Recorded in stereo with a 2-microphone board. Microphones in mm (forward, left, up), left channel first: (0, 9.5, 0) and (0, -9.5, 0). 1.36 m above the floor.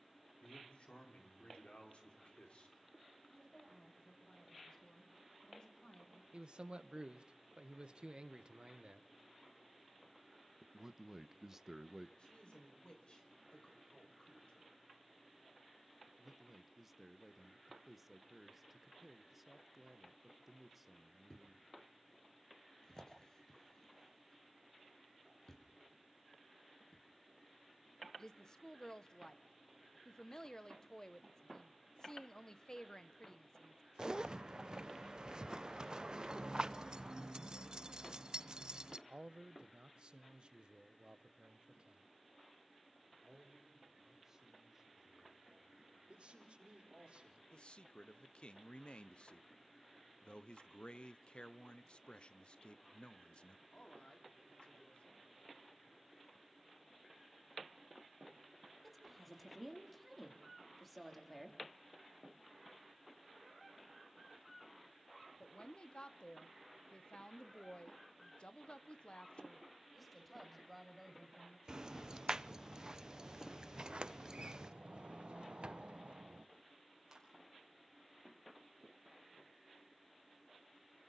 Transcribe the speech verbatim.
He looked charming, greeted Alice with a kiss. Oh, so quiet at the store. Always quiet. He was somewhat bruised, but he was too angry to mind that. What like is there like? She is a witch, a old creature. What like is there lighting a face like hers to compare with the soft glamour of the midsummer moon? It is the schoolgirl's delight, who familiarly toy with its demon, seeing only favor and prettiness in its Oliver did not sing as usual while preparing for camp. Oliver did not sing as usual. It suits me also. The secret of the king remained a secret, though his grave, careworn expression escaped no one's notice. All right, answered Wilson. It's positively uncanny, Priscilla declared. But when they got there, they found the boy doubled up with laughter. Mister Tubbs had brought it over from the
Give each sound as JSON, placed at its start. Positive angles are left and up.
{"t": 0.4, "sound": "a man speaking", "side_deg": 85, "distance_m": 5.0}
{"t": 3.3, "sound": "a woman speaking", "side_deg": 50, "distance_m": 8.0}
{"t": 6.3, "sound": "a man speaking", "side_deg": -65, "distance_m": 1.1}
{"t": 10.6, "sound": "a man speaking", "side_deg": -30, "distance_m": 0.9}
{"t": 12.2, "sound": "a woman speaking", "side_deg": 55, "distance_m": 6.0}
{"t": 16.1, "sound": "a man speaking", "side_deg": -15, "distance_m": 0.8}
{"t": 21.3, "sound": "a thud", "side_deg": 30, "distance_m": 3.5}
{"t": 28.2, "sound": "a woman speaking", "side_deg": 40, "distance_m": 0.9}
{"t": 34.0, "sound": "a zipper", "side_deg": -50, "distance_m": 0.6}
{"t": 39.1, "sound": "a man speaking", "side_deg": -50, "distance_m": 0.8}
{"t": 43.2, "sound": "a man speaking", "side_deg": -30, "distance_m": 4.0}
{"t": 46.1, "sound": "a man speaking", "side_deg": -85, "distance_m": 4.5}
{"t": 47.5, "sound": "a man speaking", "side_deg": 60, "distance_m": 0.6}
{"t": 53.7, "sound": "a man speaking", "side_deg": 90, "distance_m": 3.0}
{"t": 58.8, "sound": "a woman speaking", "side_deg": 0, "distance_m": 3.0}
{"t": 65.4, "sound": "a woman speaking", "side_deg": 55, "distance_m": 1.2}
{"t": 69.9, "sound": "a woman speaking", "side_deg": 10, "distance_m": 5.5}
{"t": 71.7, "sound": "ticking", "side_deg": -45, "distance_m": 0.7}
{"t": 73.8, "sound": "a sliding door", "side_deg": -65, "distance_m": 0.7}
{"t": 77.1, "sound": "a clap", "side_deg": -30, "distance_m": 7.0}